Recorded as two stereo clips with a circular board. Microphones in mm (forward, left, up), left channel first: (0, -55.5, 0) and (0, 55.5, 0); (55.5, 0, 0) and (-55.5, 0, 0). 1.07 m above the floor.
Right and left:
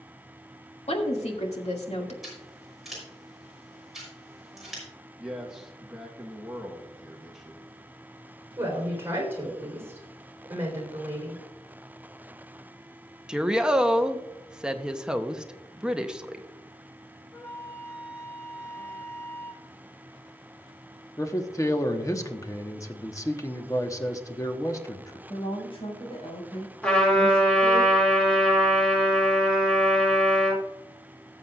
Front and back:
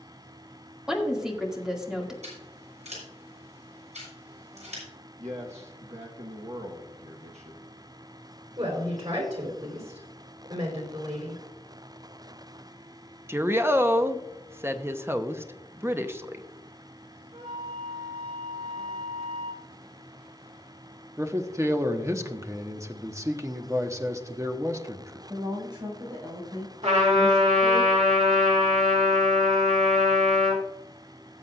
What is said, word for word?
One of the secrets of this note Yes, back in the world, Your Worship. Well, he tried to at least, amended the lady. Cheerio, said his host, Britishly. Griffith Taylor and his companions have been seeking advice as to their western trip. The long trunk of the elephant.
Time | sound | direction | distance
0.9 | a woman speaking | 95° right | 2 m
2.2 | scissors | straight behind | 6 m
5.2 | a man speaking | 175° left | 1.2 m
8.6 | a woman speaking | 160° left | 4 m
13.3 | a woman speaking | 160° left | 0.7 m
17.3 | a flute | 160° right | 4 m
21.2 | a man speaking | 130° right | 1.0 m
25.3 | a woman speaking | 130° right | 5 m
26.8 | a trumpet | 170° right | 2.5 m